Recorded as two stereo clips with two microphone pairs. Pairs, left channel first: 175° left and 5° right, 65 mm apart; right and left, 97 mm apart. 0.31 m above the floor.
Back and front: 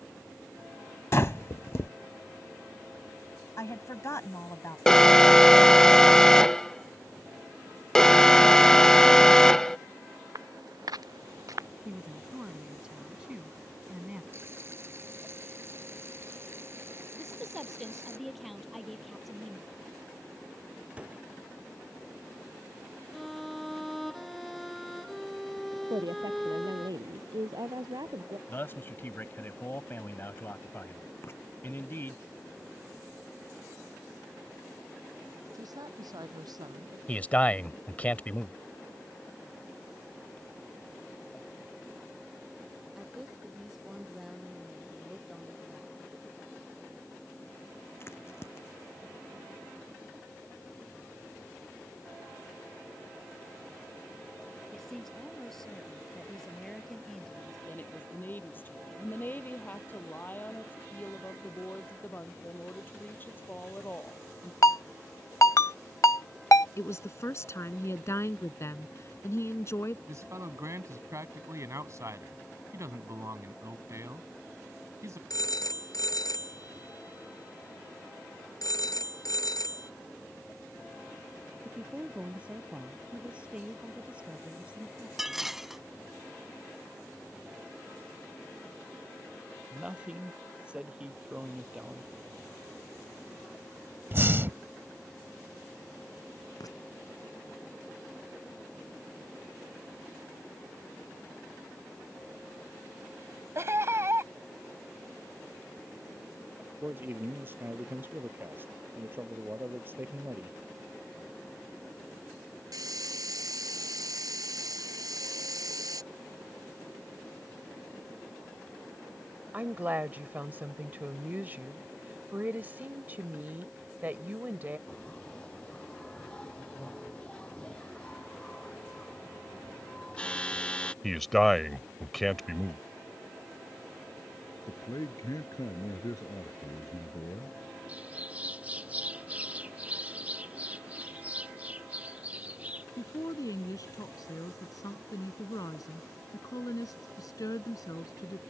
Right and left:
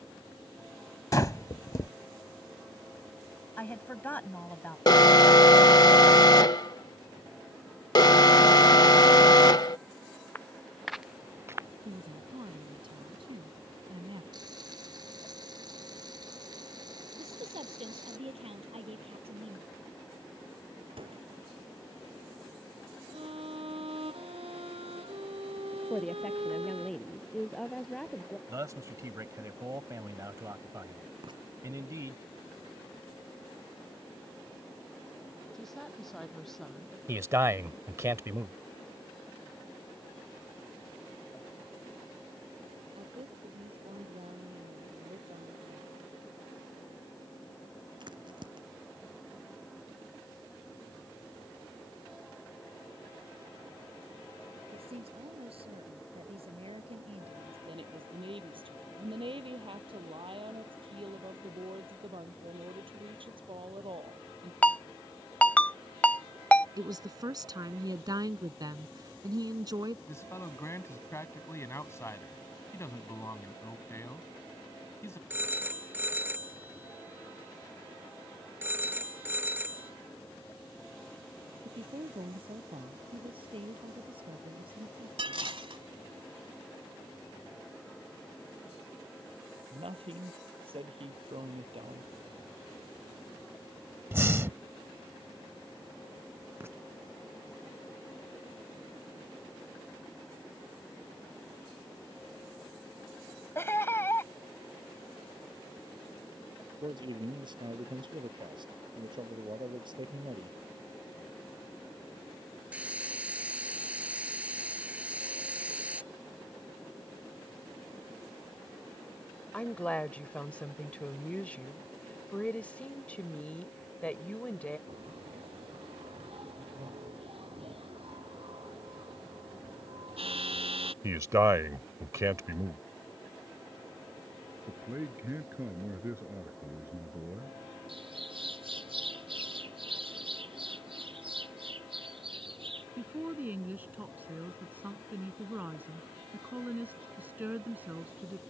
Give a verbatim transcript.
I had forgotten all about that. He was in a car in the town, too, and then. This is the substance of the account I gave Captain Nemo. For the affection of young ladies is of as rapid growth. Thus, Mister T-Brick had a whole family now to occupy him. And indeed, she sat beside her son. He is dying and can't be moved. At this, the bees formed round me and lived on the ground. It seems almost certain that these American Indians, when it was the Navy's turn, and the Navy had to lie on its heel above the boards of the bunker in order to reach its ball at all. It was the first time he had dined with them, and he enjoyed. This fellow Grant is practically an outsider. He doesn't belong in Oakdale. He's a... But before going so far, he was stayed by the discovery of some questions. Nothing, said he, throwing his gallon. Towards evening, the sky becomes overcast, and the troubled water looks thick and muddy. I'm glad you found something to amuse you, for it has seemed to me that you and Dad... He is dying and can't be moved. The plague can't come where this ark is, my boy. Before the English topsails had sunk beneath the horizon, the colonists bestirred themselves to the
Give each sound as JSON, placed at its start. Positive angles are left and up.
{"t": 1.1, "sound": "breathing", "azimuth_deg": -140}
{"t": 3.6, "sound": "a woman speaking", "azimuth_deg": -155}
{"t": 4.9, "sound": "an alarm", "azimuth_deg": -105}
{"t": 10.3, "sound": "footsteps", "azimuth_deg": -25}
{"t": 11.8, "sound": "a woman speaking", "azimuth_deg": 70}
{"t": 14.3, "sound": "frying", "azimuth_deg": 45}
{"t": 17.2, "sound": "a woman speaking", "azimuth_deg": 85}
{"t": 20.9, "sound": "a door slam", "azimuth_deg": 65}
{"t": 23.1, "sound": "a violin", "azimuth_deg": 90}
{"t": 25.9, "sound": "a woman speaking", "azimuth_deg": -10}
{"t": 28.5, "sound": "a man speaking", "azimuth_deg": 135}
{"t": 31.2, "sound": "writing", "azimuth_deg": 125}
{"t": 35.5, "sound": "a woman speaking", "azimuth_deg": -5}
{"t": 37.1, "sound": "a man speaking", "azimuth_deg": 125}
{"t": 43.0, "sound": "a woman speaking", "azimuth_deg": 80}
{"t": 48.0, "sound": "a crack", "azimuth_deg": 125}
{"t": 54.7, "sound": "a woman speaking", "azimuth_deg": 90}
{"t": 57.7, "sound": "a woman speaking", "azimuth_deg": 115}
{"t": 64.6, "sound": "a ringtone", "azimuth_deg": -160}
{"t": 66.8, "sound": "a woman speaking", "azimuth_deg": 135}
{"t": 70.1, "sound": "a man speaking", "azimuth_deg": -35}
{"t": 75.3, "sound": "a phone ringing", "azimuth_deg": 160}
{"t": 81.7, "sound": "a woman speaking", "azimuth_deg": 70}
{"t": 85.2, "sound": "dishes clattering", "azimuth_deg": 80}
{"t": 89.7, "sound": "a man speaking", "azimuth_deg": 70}
{"t": 94.1, "sound": "breathing", "azimuth_deg": 30}
{"t": 96.6, "sound": "writing", "azimuth_deg": 155}
{"t": 103.5, "sound": "laughter", "azimuth_deg": -35}
{"t": 106.8, "sound": "a man speaking", "azimuth_deg": 55}
{"t": 112.7, "sound": "a hiss", "azimuth_deg": 15}
{"t": 119.5, "sound": "a woman speaking", "azimuth_deg": -30}
{"t": 124.9, "sound": "a bell", "azimuth_deg": 100}
{"t": 131.0, "sound": "a man speaking", "azimuth_deg": 90}
{"t": 134.7, "sound": "a man speaking", "azimuth_deg": 155}
{"t": 137.9, "sound": "a bird", "azimuth_deg": 65}
{"t": 143.0, "sound": "a woman speaking", "azimuth_deg": 160}